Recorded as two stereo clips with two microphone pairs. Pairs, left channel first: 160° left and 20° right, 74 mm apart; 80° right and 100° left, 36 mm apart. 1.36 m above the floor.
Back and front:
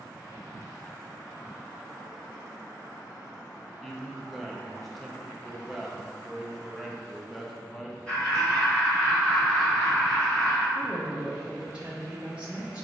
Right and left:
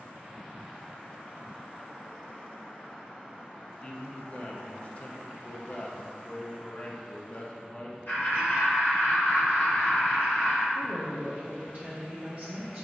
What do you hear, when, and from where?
3.8 s a man speaking: 105° right, 0.5 m
8.1 s laughter: 120° right, 1.8 m
10.8 s a woman speaking: 55° left, 0.6 m